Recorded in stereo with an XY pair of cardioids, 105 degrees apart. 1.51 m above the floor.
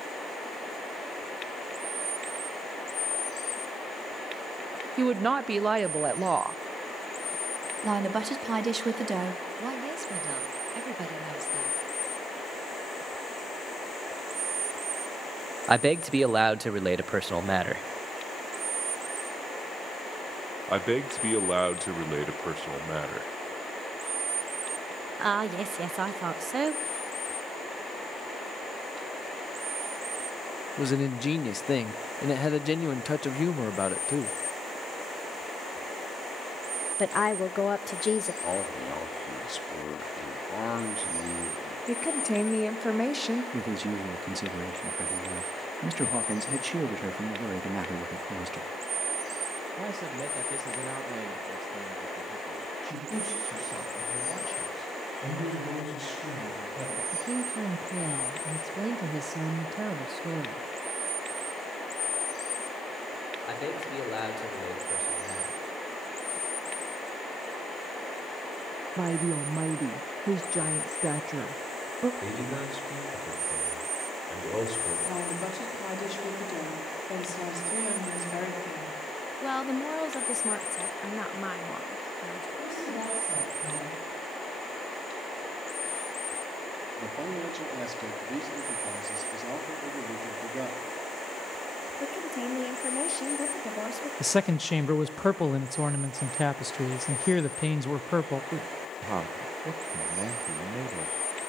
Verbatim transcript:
He would not be liable at law. Line a buttered pie dish with the dough. Why, yes, madame. Everybody knows that. I beg to be allowed to relate a personal matter. I beg to be allowed to relate a personal matter. Ah, yes, yes, I thought so. It was an ingenious thing, and it had a genuine touch of humor about it, too. But I will go up to Jesus. All It contained the information. With his usual consideration for his wife, Mister Hawkins had shielded her from the worry the matter would have caused her. I submit that this is an outrageous thing. She pushes herself in her watches, under the rosy screen of her head. The king turned pale and explained to his son a terrible story. I beg to be allowed to relate a personal matter. By the Almighty, his giant stature. But they did not speak of her fame, and also while the buttered pie dish with the dough, then sliced three onions very thin. Well, the morals of the smart set are not my morals. This is well said, Mom. The financial aspect of these enterprises is often overlooked and forgotten. It contained the information that the divorce was... The second chamber was purple in its ornaments and tapestries, and here the panes were purple. Huh. What can a man be made of?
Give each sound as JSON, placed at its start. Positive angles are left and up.
{"t": 5.0, "sound": "a woman speaking", "azimuth_deg": -35, "distance_m": 0.9}
{"t": 7.8, "sound": "a woman speaking", "azimuth_deg": -35, "distance_m": 2.5}
{"t": 9.6, "sound": "a woman speaking", "azimuth_deg": -45, "distance_m": 1.9}
{"t": 15.7, "sound": "a man speaking", "azimuth_deg": -20, "distance_m": 0.7}
{"t": 20.7, "sound": "a man speaking", "azimuth_deg": -20, "distance_m": 1.2}
{"t": 25.2, "sound": "a woman speaking", "azimuth_deg": -45, "distance_m": 1.1}
{"t": 30.8, "sound": "a man speaking", "azimuth_deg": 35, "distance_m": 0.7}
{"t": 37.0, "sound": "a woman speaking", "azimuth_deg": 35, "distance_m": 0.8}
{"t": 38.4, "sound": "a man speaking", "azimuth_deg": 35, "distance_m": 2.0}
{"t": 41.9, "sound": "a woman speaking", "azimuth_deg": 0, "distance_m": 1.9}
{"t": 43.5, "sound": "a man speaking", "azimuth_deg": -25, "distance_m": 1.7}
{"t": 49.8, "sound": "a man speaking", "azimuth_deg": -35, "distance_m": 1.8}
{"t": 52.8, "sound": "a man speaking", "azimuth_deg": 0, "distance_m": 7.5}
{"t": 57.1, "sound": "a woman speaking", "azimuth_deg": -30, "distance_m": 1.3}
{"t": 63.5, "sound": "a man speaking", "azimuth_deg": 35, "distance_m": 5.5}
{"t": 69.0, "sound": "a woman speaking", "azimuth_deg": -30, "distance_m": 0.9}
{"t": 72.2, "sound": "a man speaking", "azimuth_deg": 5, "distance_m": 6.0}
{"t": 75.0, "sound": "a woman speaking", "azimuth_deg": 45, "distance_m": 4.0}
{"t": 79.4, "sound": "a woman speaking", "azimuth_deg": 10, "distance_m": 1.4}
{"t": 82.6, "sound": "a woman speaking", "azimuth_deg": 45, "distance_m": 8.5}
{"t": 87.0, "sound": "a man speaking", "azimuth_deg": -25, "distance_m": 3.5}
{"t": 92.0, "sound": "a woman speaking", "azimuth_deg": 20, "distance_m": 3.0}
{"t": 94.2, "sound": "a man speaking", "azimuth_deg": 20, "distance_m": 0.8}
{"t": 98.5, "sound": "a man speaking", "azimuth_deg": -30, "distance_m": 1.4}